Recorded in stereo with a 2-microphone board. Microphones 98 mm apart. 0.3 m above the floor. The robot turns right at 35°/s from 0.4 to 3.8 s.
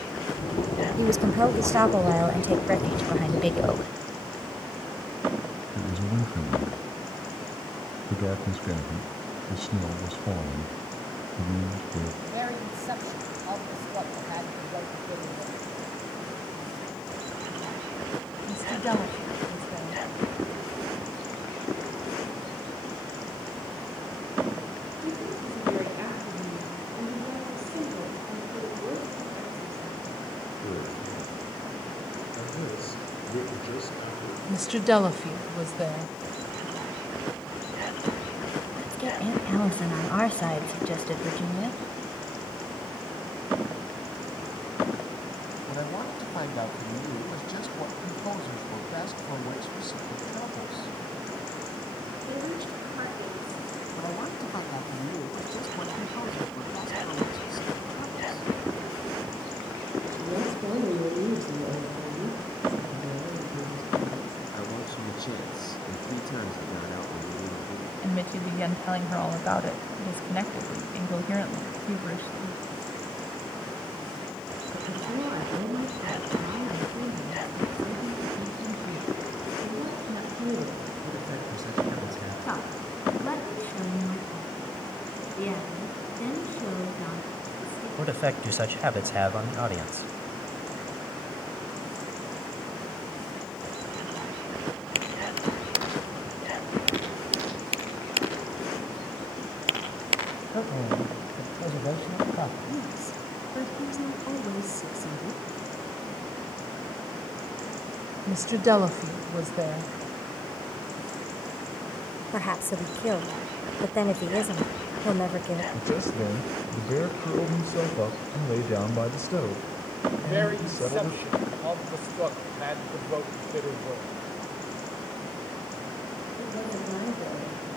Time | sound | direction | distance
1.0 | a woman speaking | 85° right | 1.1 m
5.8 | a man speaking | 5° right (ahead or behind) | 1.2 m
12.2 | a man speaking | 35° right (ahead or behind) | 2.5 m
18.5 | a woman speaking | 25° left (ahead or behind) | 2.5 m
25.0 | a woman speaking | 25° right (ahead or behind) | 9.5 m
30.6 | a man speaking | 70° left (ahead or behind) | 5 m
34.5 | a woman speaking | 5° right (ahead or behind) | 1.0 m
38.8 | a woman speaking | 15° left (ahead or behind) | 1.6 m
45.7 | a man speaking | 50° left (ahead or behind) | 2 m
52.2 | a woman speaking | 50° right (ahead or behind) | 3.5 m
54.0 | a man speaking | 45° left (ahead or behind) | 2.5 m
60.0 | a woman speaking | 35° right (ahead or behind) | 8 m
64.5 | a man speaking | 45° left (ahead or behind) | 3.5 m
68.0 | a woman speaking | 20° left (ahead or behind) | 1.5 m
74.7 | a woman speaking | 45° right (ahead or behind) | 4 m
81.0 | a man speaking | 40° right (ahead or behind) | 5 m
82.4 | a woman speaking | 20° left (ahead or behind) | 3.5 m
88.0 | a man speaking | 25° right (ahead or behind) | 1.2 m
95.0 | a clap | 70° right (ahead or behind) | 4 m
100.5 | a man speaking | 45° left (ahead or behind) | 2 m
102.7 | a woman speaking | 35° left (ahead or behind) | 3.5 m
108.3 | a woman speaking | 30° right (ahead or behind) | 1.2 m
112.3 | a woman speaking | 20° left (ahead or behind) | 0.9 m
115.7 | a man speaking | 25° left (ahead or behind) | 1.4 m
120.2 | a man speaking | 20° right (ahead or behind) | 1.3 m
126.4 | a woman speaking | 40° left (ahead or behind) | 7 m